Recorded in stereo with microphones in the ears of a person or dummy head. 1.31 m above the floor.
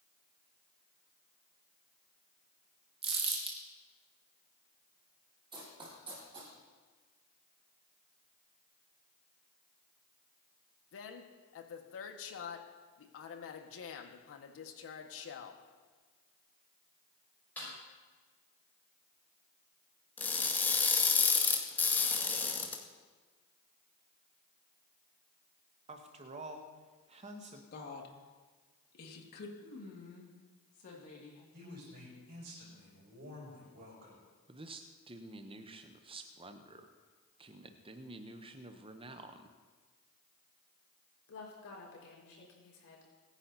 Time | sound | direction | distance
3.0 | crumpling | 35° right (ahead or behind) | 1.8 m
5.5 | running footsteps | 25° right (ahead or behind) | 3 m
10.9 | a woman speaking | 80° left | 1.5 m
17.6 | a snare drum | 15° left (ahead or behind) | 6.5 m
20.2 | crushing | 15° left (ahead or behind) | 2.0 m
25.9 | a man speaking | 40° right (ahead or behind) | 1.4 m
27.7 | a woman speaking | 60° left (ahead or behind) | 2 m
29.6 | a woman speaking | 45° left (ahead or behind) | 2.5 m
31.5 | a man speaking | 60° right (ahead or behind) | 7 m
34.5 | a man speaking | 35° right (ahead or behind) | 0.7 m
41.3 | a woman speaking | 85° left | 5 m